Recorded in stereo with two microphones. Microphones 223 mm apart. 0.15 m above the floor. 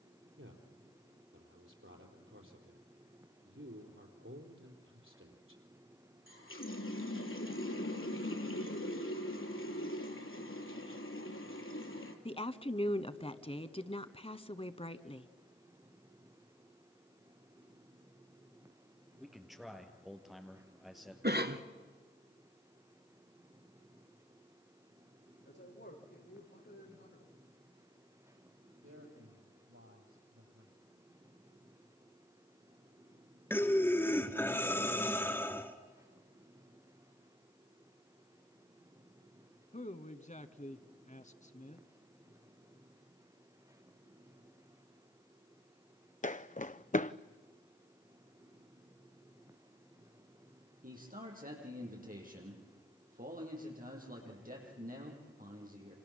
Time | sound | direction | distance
0.4 | a man speaking | 65° right (ahead or behind) | 4 m
6.3 | a running tap | 65° left (ahead or behind) | 3 m
12.2 | a woman speaking | 25° left (ahead or behind) | 1.1 m
19.2 | a man speaking | centre (ahead or behind) | 3.5 m
21.2 | a cough | 45° right (ahead or behind) | 1.7 m
25.4 | a man speaking | 50° left (ahead or behind) | 8 m
28.8 | a man speaking | 75° right (ahead or behind) | 8.5 m
33.5 | breathing | 10° left (ahead or behind) | 1.6 m
39.7 | a man speaking | 35° left (ahead or behind) | 1.2 m
46.2 | footsteps | 35° left (ahead or behind) | 0.8 m
50.8 | a man speaking | 40° right (ahead or behind) | 7 m